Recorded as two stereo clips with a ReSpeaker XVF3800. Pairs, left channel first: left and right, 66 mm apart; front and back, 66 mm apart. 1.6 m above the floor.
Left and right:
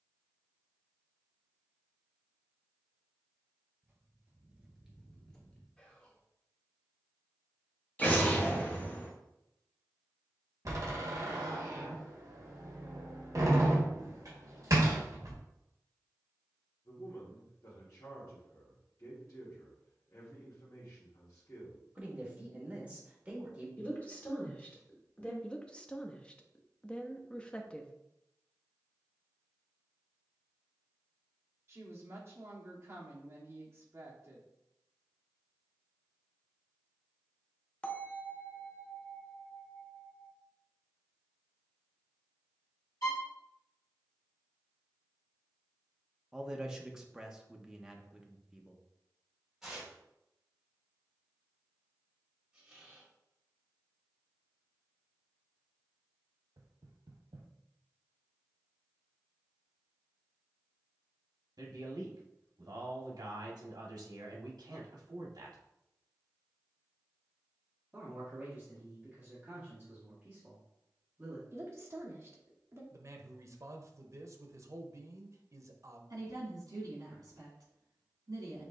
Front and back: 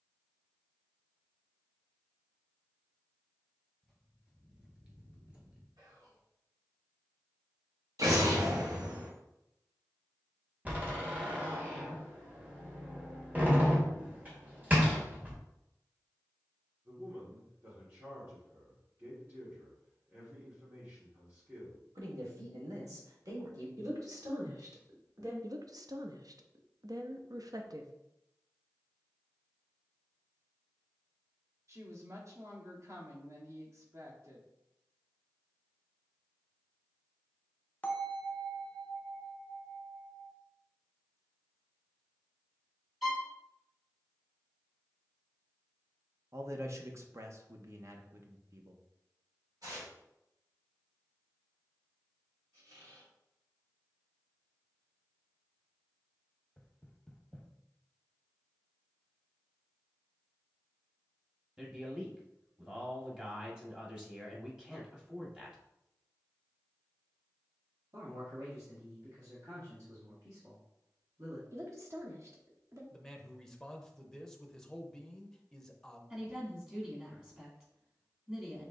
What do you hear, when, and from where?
3.8 s footsteps: 95° right, 1.8 m; by 5.7 s 135° left, 1.8 m
5.8 s whispering: 165° left, 1.6 m
8.0 s an explosion: 155° left, 1.0 m
10.7 s a door slam: 115° right, 1.5 m
16.9 s a man speaking: 125° left, 1.4 m
21.9 s a man speaking: 160° right, 1.7 m
23.8 s a woman speaking: 155° left, 1.6 m
25.4 s a woman speaking: 165° left, 0.6 m
31.7 s a woman speaking: 140° right, 1.3 m
37.8 s a bell: 40° left, 0.7 m
43.0 s a violin: 85° left, 2 m
46.3 s a man speaking: 170° right, 0.7 m
49.6 s tearing paper: 175° right, 2.5 m
52.5 s a squeak: 165° right, 2 m
56.6 s knocking: 90° right, 0.9 m
61.6 s a man speaking: 105° right, 1.5 m
67.9 s a man speaking: 155° right, 1.5 m
71.5 s a woman speaking: 140° right, 1.3 m
72.9 s a man speaking: 80° right, 0.7 m
76.1 s a woman speaking: 110° right, 2.5 m